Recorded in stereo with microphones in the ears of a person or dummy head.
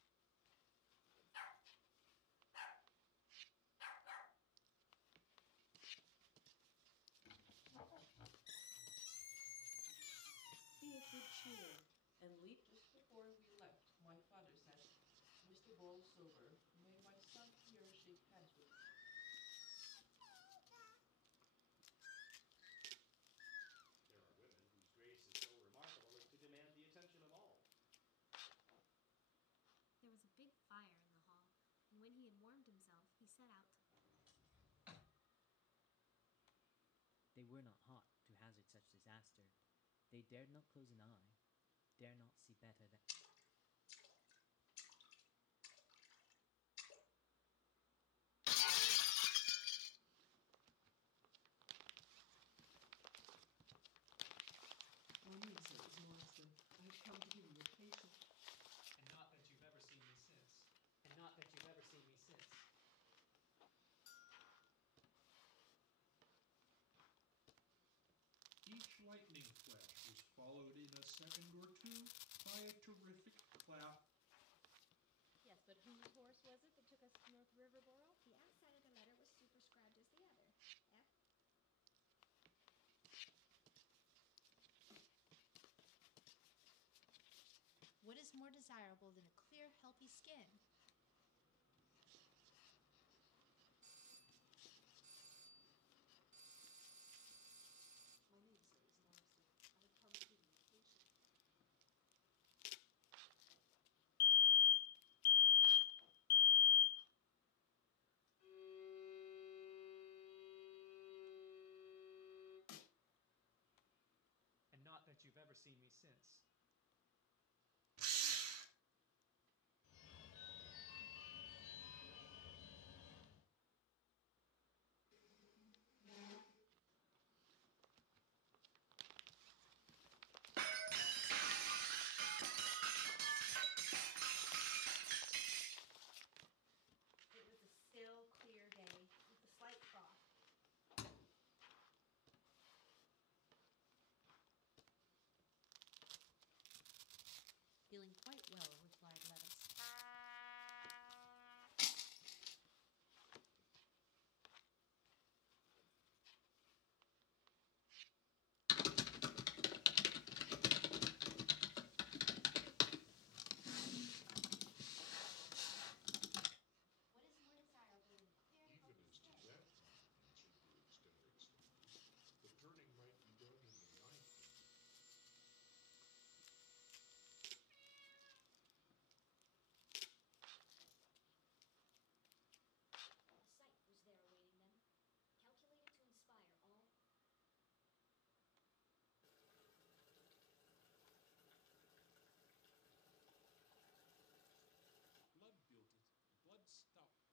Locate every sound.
1.3 s a dog barking: 60° left (ahead or behind), 3.5 m
7.2 s a squeak: 30° left (ahead or behind), 1.0 m
10.8 s a woman speaking: 70° left (ahead or behind), 2.5 m
12.7 s a woman speaking: 5° left (ahead or behind), 6.5 m
18.7 s singing: 80° left, 1.5 m
24.1 s a man speaking: 5° right (ahead or behind), 3.5 m
30.0 s a woman speaking: 60° left (ahead or behind), 1.7 m
33.9 s a sliding door: 5° right (ahead or behind), 7.5 m
37.4 s a man speaking: 15° left (ahead or behind), 0.5 m
43.1 s a splash: 65° left (ahead or behind), 5 m
48.5 s breaking glass: 70° left (ahead or behind), 0.6 m
55.2 s a woman speaking: 55° right (ahead or behind), 2.5 m
59.0 s a man speaking: 40° left (ahead or behind), 6.5 m
61.0 s a man speaking: 45° left (ahead or behind), 3 m
64.1 s a bell: 60° left (ahead or behind), 3.5 m
68.7 s a man speaking: 60° right (ahead or behind), 2 m
75.4 s a woman speaking: 10° right (ahead or behind), 1.7 m
78.2 s a woman speaking: 30° left (ahead or behind), 1.4 m
84.9 s a snare drum: 15° right (ahead or behind), 3 m
88.0 s a woman speaking: 45° left (ahead or behind), 1.3 m
93.8 s a doorbell: 30° right (ahead or behind), 0.7 m
98.3 s a woman speaking: 20° right (ahead or behind), 3.5 m
104.2 s a fire alarm: 45° left (ahead or behind), 1.7 m
108.4 s a violin: 40° left (ahead or behind), 7.5 m
112.7 s a snare drum: 80° left, 2.5 m
114.7 s a man speaking: 15° right (ahead or behind), 1.5 m
118.0 s a drill: 75° right (ahead or behind), 1.6 m
119.8 s a phone ringing: 75° left (ahead or behind), 2.5 m
125.1 s a squeak: 45° left (ahead or behind), 5.5 m
130.6 s breaking glass: 50° right (ahead or behind), 0.5 m
137.3 s a woman speaking: 5° right (ahead or behind), 6.5 m
141.0 s a thud: 60° left (ahead or behind), 1.8 m
147.9 s a woman speaking: 55° left (ahead or behind), 1.2 m
149.8 s a trumpet: 65° left (ahead or behind), 0.9 m
151.8 s breaking glass: 50° left (ahead or behind), 1.0 m
158.7 s typing on a keyboard: 20° left (ahead or behind), 0.8 m
167.1 s a woman speaking: 5° right (ahead or behind), 6 m
168.7 s a man speaking: 35° left (ahead or behind), 3.5 m
173.6 s sawing: 20° left (ahead or behind), 10 m
177.7 s a cat meowing: 55° right (ahead or behind), 2.5 m
180.9 s a crack: 45° left (ahead or behind), 7 m
183.4 s a woman speaking: 25° left (ahead or behind), 4 m
185.9 s tapping: 50° left (ahead or behind), 0.7 m
189.2 s boiling: 20° left (ahead or behind), 6 m
195.3 s a man speaking: 70° left (ahead or behind), 1.6 m